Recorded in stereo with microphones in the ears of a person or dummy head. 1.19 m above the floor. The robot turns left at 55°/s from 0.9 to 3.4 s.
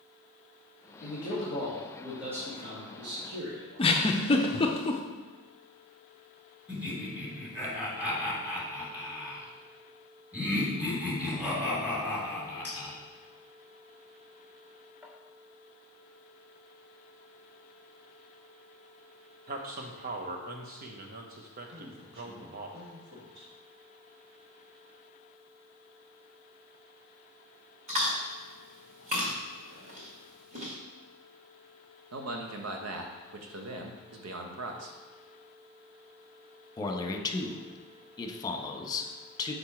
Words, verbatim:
And he killed them all, and would thus become the security. Perhaps some power, unseen and unsuspected, compelled them all. No money can buy that, which to them is beyond price. Corollary two. It follows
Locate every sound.
1.0 s a man speaking: 60° left, 1.9 m; by 3.8 s 70° right, 1.9 m
3.8 s a giggle: 30° left (ahead or behind), 0.6 m
6.7 s laughter: 10° right (ahead or behind), 3 m
12.6 s a clink: 15° right (ahead or behind), 1.6 m
19.5 s a man speaking: 45° right (ahead or behind), 0.9 m
21.7 s a man speaking: 60° right (ahead or behind), 2.5 m
27.9 s chewing: 40° right (ahead or behind), 1.4 m
32.1 s a man speaking: 75° right (ahead or behind), 1.0 m
36.8 s a man speaking: 20° left (ahead or behind), 1.0 m